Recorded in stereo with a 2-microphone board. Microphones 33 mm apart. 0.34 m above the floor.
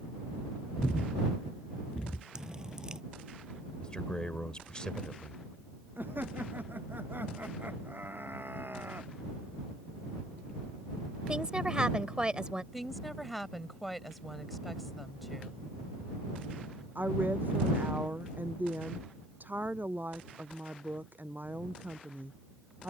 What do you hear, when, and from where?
0.8 s breathing: 25° left (ahead or behind)
2.4 s dripping: 20° right (ahead or behind)
3.8 s a man speaking: 25° left (ahead or behind)
6.0 s laughter: 75° right (ahead or behind)
11.3 s a woman speaking: 25° right (ahead or behind)
12.7 s a woman speaking: 5° left (ahead or behind)
16.9 s a woman speaking: 65° right (ahead or behind)